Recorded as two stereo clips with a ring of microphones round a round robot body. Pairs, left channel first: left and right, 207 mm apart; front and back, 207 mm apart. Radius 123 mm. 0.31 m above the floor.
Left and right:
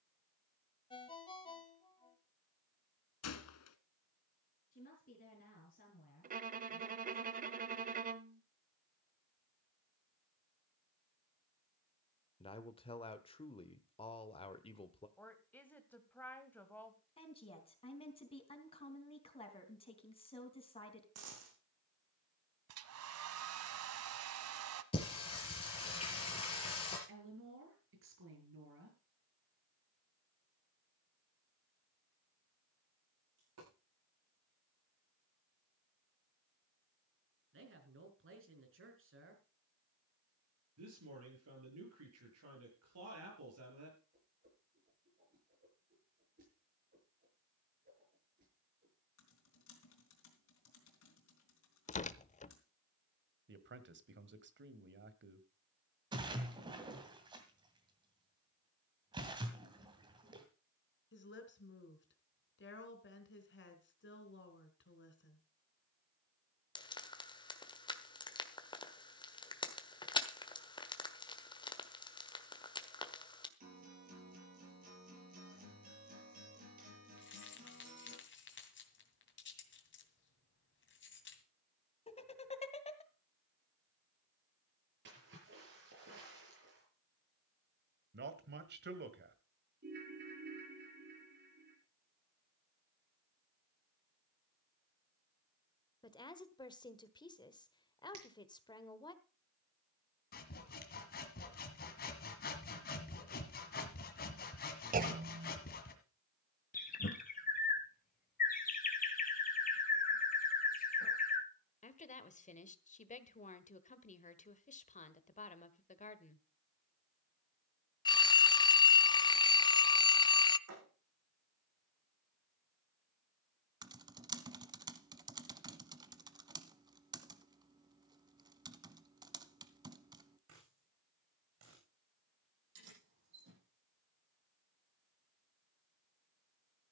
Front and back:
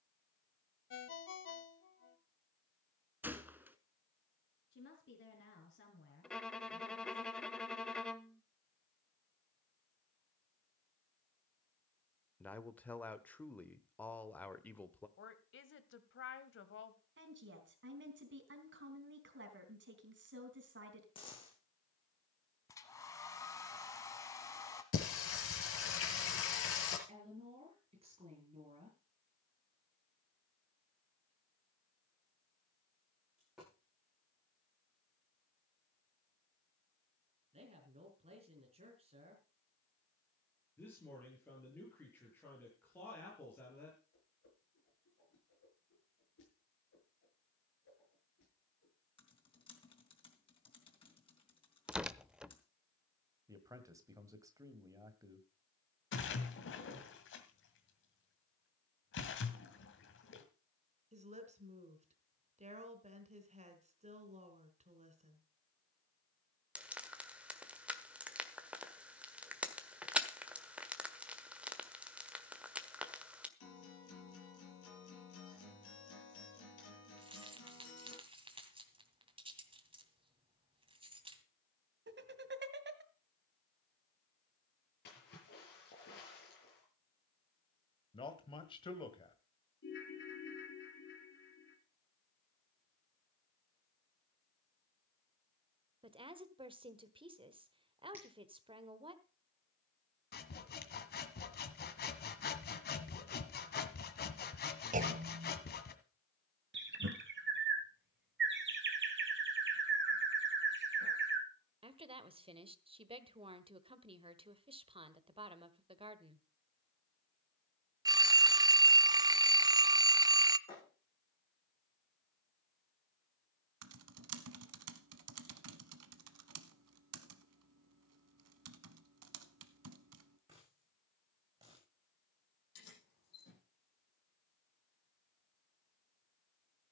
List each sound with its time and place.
0.9 s a ringtone: 25° left, 1.2 m
3.2 s a gunshot: 100° left, 0.9 m
4.7 s a woman speaking: 35° left, 4.5 m
6.2 s a violin: 85° right, 0.7 m
12.4 s a man speaking: 75° left, 1.1 m
15.2 s a woman speaking: 10° left, 1.7 m
17.2 s a woman speaking: 155° left, 4 m
21.1 s a dropped coin: 70° right, 4 m
22.7 s a hair dryer: 75° right, 0.8 m
24.9 s singing: 20° left, 3.5 m
27.1 s a woman speaking: 115° right, 7 m
33.4 s a dropped coin: 95° right, 9.5 m
37.5 s a man speaking: 115° right, 4.5 m
40.8 s a man speaking: 80° right, 7.5 m
44.1 s a whoosh: 35° right, 6.5 m
49.2 s typing on a keyboard: 65° left, 3.5 m
51.9 s tearing paper: 95° left, 0.9 m
53.5 s a man speaking: 105° right, 1.8 m
56.1 s a splash: 20° right, 2.5 m
61.1 s a woman speaking: 120° left, 3.5 m
66.8 s frying: 105° left, 1.5 m
73.6 s a guitar: 35° right, 6 m
77.2 s keys jangling: 115° left, 2 m
82.1 s laughter: 150° left, 2 m
85.0 s a splash: 45° right, 6.5 m
88.1 s a man speaking: 65° right, 1.8 m
89.8 s a ringtone: 40° right, 3 m
96.0 s a woman speaking: 140° left, 1.5 m
98.1 s a finger snap: 100° right, 6.5 m
100.3 s sawing: 40° left, 1.8 m
104.9 s a clunk: 130° right, 1.3 m
106.7 s a bird: 145° left, 1.9 m
111.8 s a woman speaking: 125° left, 1.3 m
118.0 s a phone ringing: 130° left, 0.5 m
120.7 s a thud: 70° right, 6.5 m
123.8 s typing on a keyboard: 160° right, 0.9 m
130.5 s a dropped coin: 105° right, 8 m
132.8 s keys jangling: 45° right, 8 m